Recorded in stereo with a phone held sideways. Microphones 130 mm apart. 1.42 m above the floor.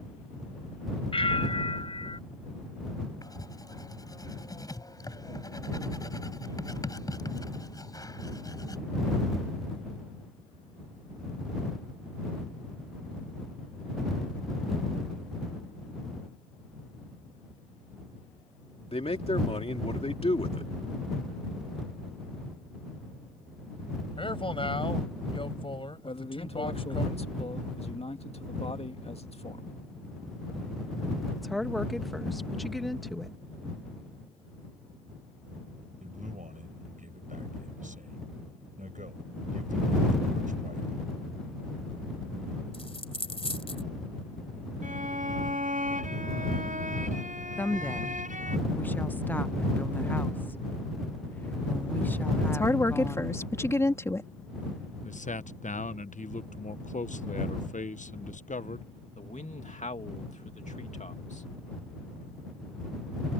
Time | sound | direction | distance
1.1 | a bell | 45° left (ahead or behind) | ?
3.2 | writing | 30° left (ahead or behind) | ?
18.9 | a man speaking | 50° left (ahead or behind) | ?
24.2 | a man speaking | 40° left (ahead or behind) | ?
26.0 | a man speaking | 50° left (ahead or behind) | ?
31.4 | a woman speaking | centre (ahead or behind) | ?
36.0 | a man speaking | 75° right (ahead or behind) | ?
42.7 | a dropped coin | 45° left (ahead or behind) | ?
44.8 | a violin | 85° right | ?
47.6 | a woman speaking | 15° left (ahead or behind) | ?
52.5 | a woman speaking | 20° left (ahead or behind) | ?
55.0 | a man speaking | 70° left (ahead or behind) | ?
59.2 | a man speaking | 65° left (ahead or behind) | ?